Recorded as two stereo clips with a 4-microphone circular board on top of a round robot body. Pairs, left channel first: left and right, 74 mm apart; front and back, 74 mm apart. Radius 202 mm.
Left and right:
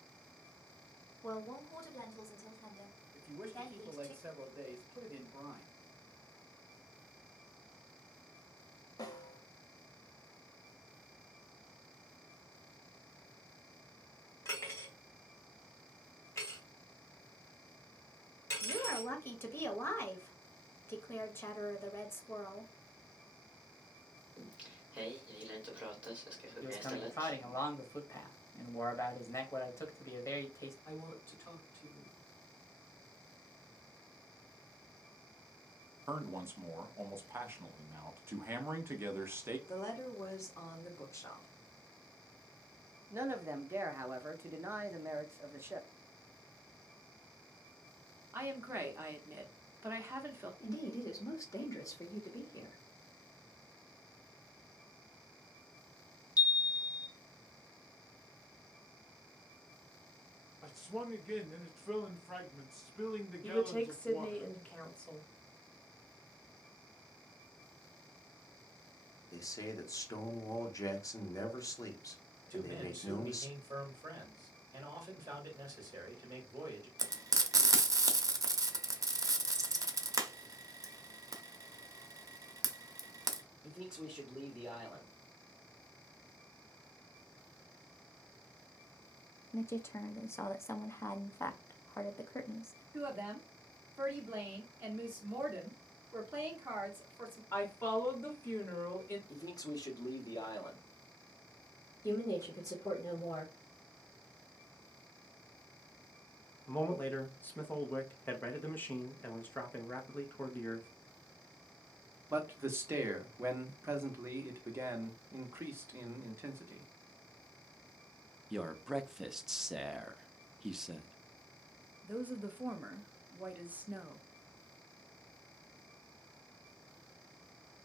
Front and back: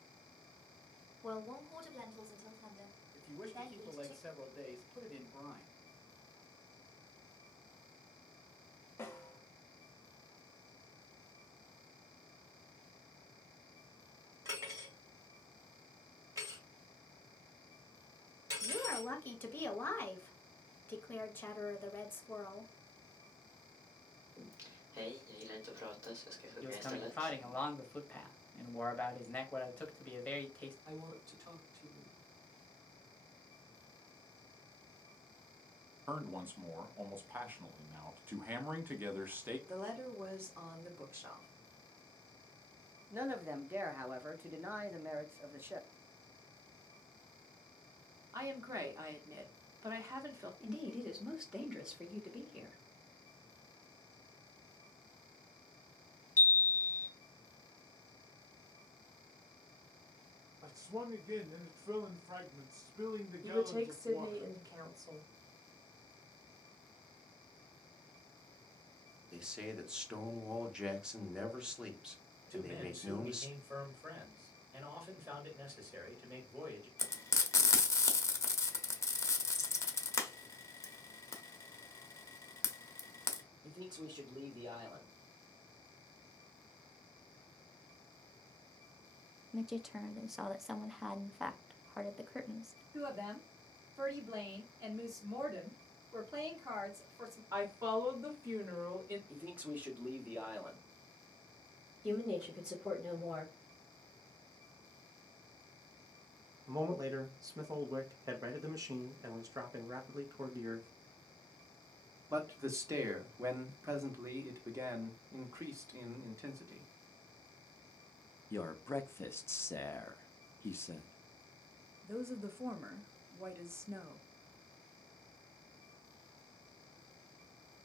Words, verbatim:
Well, one quart of lentils until tender. If you wish to keep the legs several days, put it in brine. You are lucky to be alive, declared Chatterer the red squirrel. Hej, jag gillar inte att prata så jag ska hugga istället. He was coming trotting along the footpath and wore about his neck what I took to be a very tasty... I want to talk to you. Turned once more, almost passionately now, to hammering together stake... The letter was on the bookshelf. None of them dare, however, to deny the merits of the ship. I am gray, I admit, but I haven't felt... Indeed, it is most dangerous for you to be here. I swung again, and it fell in fragments, spilling the gallons of water. You would take Sydney into council. They say that Stonewall Jackson never sleeps. Two men soon became firm friends, and often found it necessary to make voyages. He thinks we should leave the island. Mitchie turned and saw that someone had, in fact, parted the curtains. Two of them, Ferdy Blaine and Moose Morden, were playing cards for some... I followed the funeral in... He thinks we should leave the island. Human nature could support no more. A moment later, Smith Oldwick had righted the machine and was dropping rapidly toward the earth. But the stare, when presently it began, increased in intensity. Your breakfast, sir, he said. Those of the former, white as snow.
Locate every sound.
1.2 s a woman speaking: 80° left, 1.6 m; by 4.1 s 150° left, 1.9 m
3.1 s a man speaking: 85° right, 1.3 m
9.0 s a snare drum: 60° left, 0.7 m
14.4 s cutlery clinking: 140° left, 1.6 m
18.6 s a woman speaking: 50° left, 1.0 m
24.4 s singing: 155° right, 1.6 m
26.6 s a man speaking: 65° left, 1.2 m
30.9 s a woman speaking: 145° left, 1.9 m
36.1 s a man speaking: 130° right, 0.8 m
39.7 s a woman speaking: 130° left, 1.5 m
43.1 s a man speaking: 130° right, 0.8 m
48.3 s a woman speaking: 140° right, 1.1 m
50.6 s a woman speaking: 100° left, 1.4 m
56.4 s a chime: 60° left, 0.8 m
60.6 s a man speaking: straight behind, 0.9 m
63.4 s a woman speaking: 165° left, 1.3 m
69.3 s a man speaking: 105° left, 1.1 m
72.5 s a man speaking: 130° right, 1.3 m
77.0 s frying: 50° right, 0.7 m
83.6 s a man speaking: 175° right, 1.2 m
89.5 s a woman speaking: 100° left, 0.7 m
92.9 s a woman speaking: 145° right, 1.2 m
97.5 s a woman speaking: 140° left, 1.7 m
99.3 s a man speaking: 115° left, 1.2 m
102.0 s a woman speaking: 105° left, 1.5 m
106.7 s a man speaking: 150° left, 1.0 m
112.3 s a man speaking: 140° right, 1.0 m
118.5 s a man speaking: 10° right, 0.7 m
122.0 s a woman speaking: 145° right, 0.7 m